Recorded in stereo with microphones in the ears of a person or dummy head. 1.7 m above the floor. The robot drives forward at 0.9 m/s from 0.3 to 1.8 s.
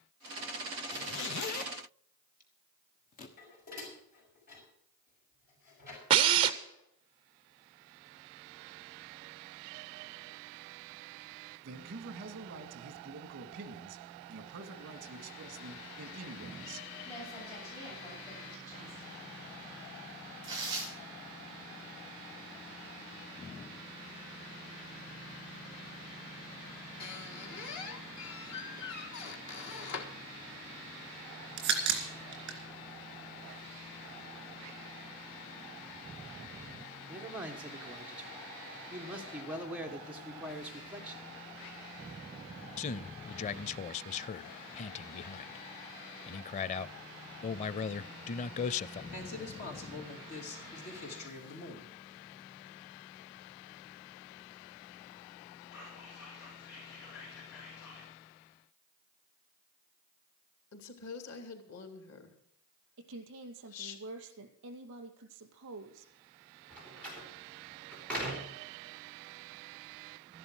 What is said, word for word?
Vancouver has a right to his political opinions and a perfect right to express them in any ways. No subject here for a privilege chance. Never mind, said the Coadjutor. You must be well aware that this requires reflection. Soon, the dragon's horse was heard, panting behind, and he cried out, "Oh, my brother, do not go so fast." Hence it is possible that this is the history of the moon. And suppose I had won her. It contains something Shh. worse than anybody could suppose.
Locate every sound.
0.9 s a zipper: 80° left, 0.9 m; by 3.3 s 45° left (ahead or behind), 1.3 m
3.4 s dishes clattering: 50° left (ahead or behind), 6 m
6.1 s a drill: 30° right (ahead or behind), 0.6 m
11.6 s a man speaking: 55° right (ahead or behind), 2.0 m
17.1 s a woman speaking: 20° left (ahead or behind), 8.5 m
20.4 s tearing paper: 20° right (ahead or behind), 7 m
27.0 s a squeak: 60° left (ahead or behind), 1.5 m
31.6 s a crack: 60° right (ahead or behind), 3 m
37.1 s a man speaking: 5° right (ahead or behind), 1.3 m
42.8 s a man speaking: 40° left (ahead or behind), 0.5 m
49.1 s a man speaking: 55° left (ahead or behind), 2.5 m
55.7 s whispering: 60° left (ahead or behind), 5 m
60.7 s a woman speaking: 80° left, 2.5 m
63.0 s a woman speaking: 65° right (ahead or behind), 2.5 m
66.7 s a door slam: 10° left (ahead or behind), 4.5 m